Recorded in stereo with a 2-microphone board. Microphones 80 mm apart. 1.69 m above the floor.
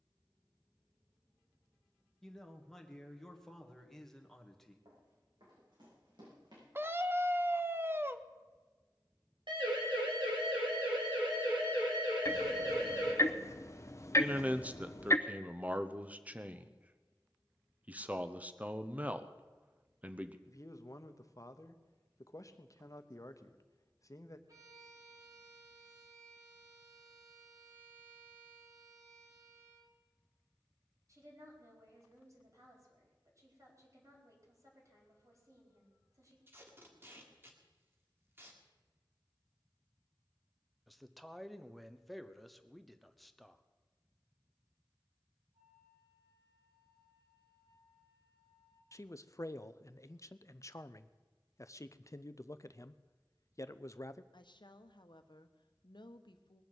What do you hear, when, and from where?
2.2 s a man speaking: 5° left (ahead or behind), 1.6 m
4.8 s running footsteps: 75° right (ahead or behind), 6.5 m
6.8 s a scream: 30° right (ahead or behind), 0.8 m
9.5 s a siren: 80° right, 3 m; by 13.1 s 85° right, 4.5 m
12.2 s ticking: 35° left (ahead or behind), 0.7 m
14.2 s a man speaking: 20° right (ahead or behind), 0.8 m
20.5 s a man speaking: 45° left (ahead or behind), 1.0 m
24.5 s a violin: 45° right (ahead or behind), 3 m
31.1 s a woman speaking: 45° right (ahead or behind), 4.5 m
36.5 s tape being pulled: 30° right (ahead or behind), 2 m
40.9 s a man speaking: centre (ahead or behind), 0.9 m
45.5 s a flute: 75° right (ahead or behind), 5 m
48.9 s a man speaking: 40° left (ahead or behind), 0.6 m
54.3 s a woman speaking: 75° left (ahead or behind), 1.0 m